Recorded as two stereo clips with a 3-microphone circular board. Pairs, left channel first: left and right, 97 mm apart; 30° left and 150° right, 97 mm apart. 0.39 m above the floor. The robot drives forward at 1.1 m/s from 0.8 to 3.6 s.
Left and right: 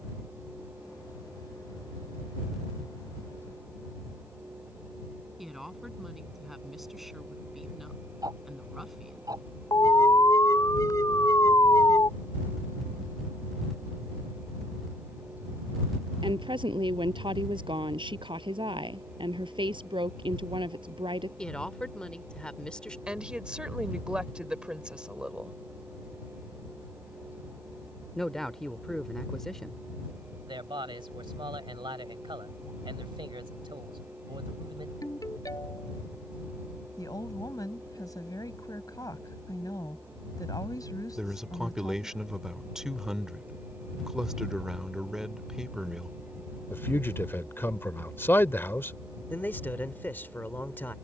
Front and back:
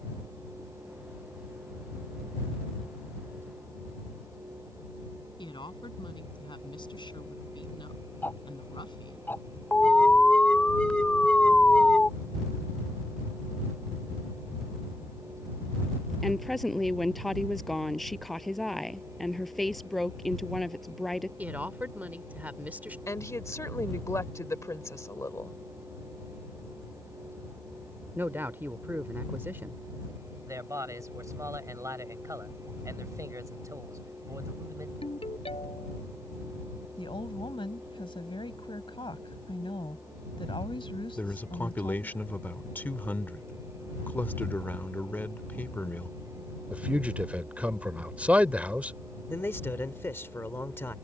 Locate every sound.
5.4 s a woman speaking: 5° right
8.2 s ticking: 40° right
9.7 s an alarm: 100° left
16.2 s a woman speaking: 60° right
21.4 s a woman speaking: 160° left
23.1 s a woman speaking: 15° right
28.1 s a man speaking: 170° left
30.5 s a man speaking: 100° right
35.0 s a ringtone: 40° left
37.0 s a woman speaking: 45° left
41.2 s a man speaking: 15° right
46.7 s a man speaking: 140° left
49.3 s a man speaking: 55° left